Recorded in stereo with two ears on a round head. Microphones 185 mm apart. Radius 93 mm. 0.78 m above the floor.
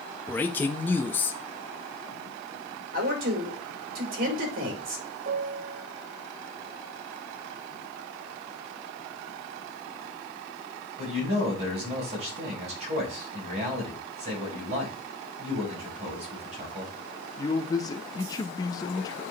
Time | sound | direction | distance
0.3 | a man speaking | 10° left (ahead or behind) | 0.6 m
2.9 | a man speaking | 50° right (ahead or behind) | 3 m
5.2 | a piano | 40° right (ahead or behind) | 0.8 m
11.0 | a man speaking | 35° right (ahead or behind) | 5 m
17.4 | a man speaking | 20° left (ahead or behind) | 0.5 m